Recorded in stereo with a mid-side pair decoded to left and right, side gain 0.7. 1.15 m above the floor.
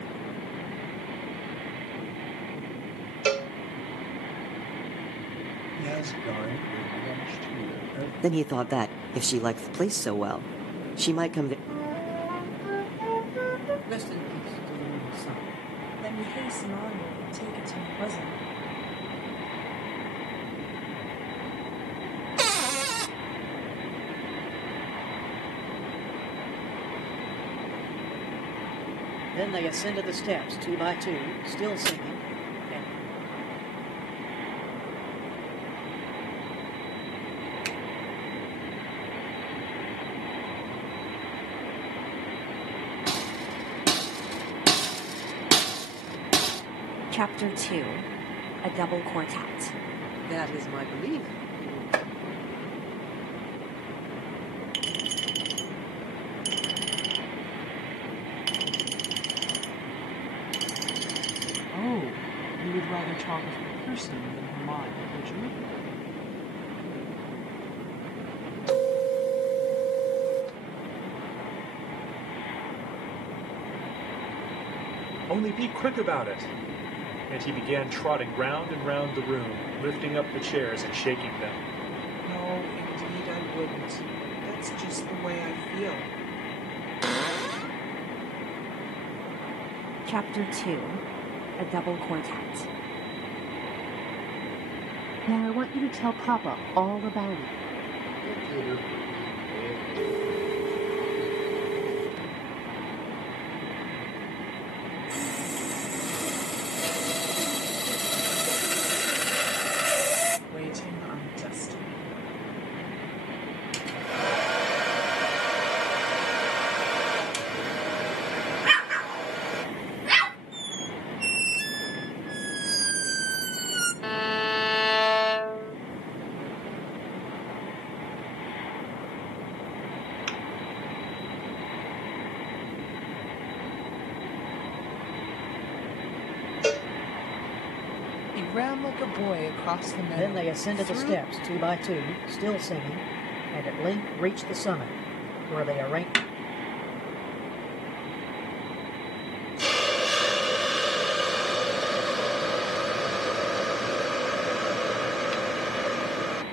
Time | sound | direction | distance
3.2 | a cowbell | 50° right | 0.8 m
5.8 | a man speaking | 60° right | 1.2 m
8.2 | a man speaking | 15° right | 0.6 m
11.7 | a flute | 35° right | 1.5 m
13.9 | a man speaking | 55° right | 1.8 m
16.0 | a woman speaking | 35° right | 1.9 m
22.4 | a cupboard door | 45° right | 0.5 m
29.3 | a man speaking | 35° right | 0.7 m
31.9 | chopping | 65° right | 0.9 m
37.6 | a finger snap | 65° right | 0.9 m
43.1 | a rattle | 50° right | 1.5 m
47.1 | a woman speaking | 55° right | 0.8 m
50.2 | a woman speaking | 35° right | 0.8 m
51.9 | chopping | 70° right | 2 m
54.7 | a clink | 50° right | 0.8 m
61.7 | a woman speaking | 10° left | 0.9 m
68.7 | a phone ringing | 45° right | 1.1 m
75.3 | a man speaking | 35° right | 1.4 m
82.2 | a woman speaking | 45° right | 1.8 m
87.0 | a cupboard door | 20° right | 1.0 m
90.1 | a woman speaking | 35° right | 0.5 m
95.3 | a woman speaking | 35° right | 0.6 m
98.2 | a man speaking | 40° right | 1.6 m
100.0 | a phone ringing | 45° right | 1.1 m
105.1 | sawing | 5° right | 0.8 m
110.5 | a woman speaking | 30° right | 1.7 m
113.7 | a hair dryer | 25° right | 1.9 m
118.7 | an explosion | 35° right | 1.0 m
120.5 | a squeak | 40° right | 1.4 m
124.0 | a violin | 5° left | 0.9 m
130.3 | tapping | 70° right | 1.6 m
136.6 | a cowbell | 10° right | 0.8 m
138.4 | a woman speaking | 55° left | 0.6 m
140.2 | a man speaking | straight ahead | 0.8 m
146.2 | a snare drum | 20° right | 1.2 m
149.6 | a hiss | 10° right | 0.9 m